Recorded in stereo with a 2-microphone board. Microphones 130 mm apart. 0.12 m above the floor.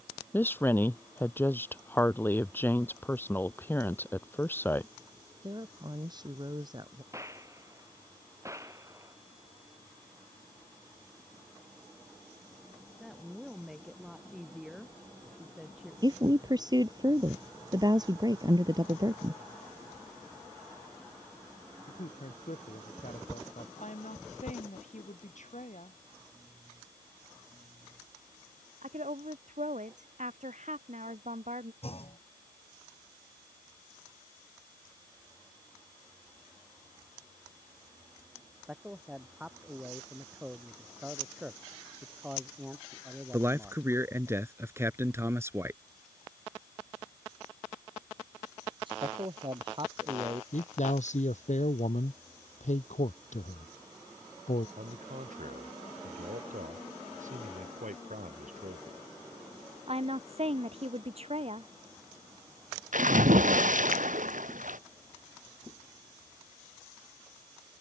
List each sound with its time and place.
0.3 s a woman speaking: 15° left (ahead or behind)
5.4 s a woman speaking: 35° right (ahead or behind)
7.1 s a gunshot: 25° right (ahead or behind)
13.0 s a woman speaking: 5° right (ahead or behind)
16.0 s a woman speaking: 30° right (ahead or behind)
21.9 s a man speaking: 70° left (ahead or behind)
23.8 s a woman speaking: 65° left (ahead or behind)
28.8 s a woman speaking: 70° right (ahead or behind)
31.8 s a clunk: 50° left (ahead or behind)
38.5 s a man speaking: 10° right (ahead or behind)
43.3 s a man speaking: 20° right (ahead or behind)
48.9 s a man speaking: 40° right (ahead or behind)
50.5 s a man speaking: 65° left (ahead or behind)
54.8 s a man speaking: 75° right (ahead or behind)
59.9 s a woman speaking: 50° right (ahead or behind)
62.9 s a splash: 85° right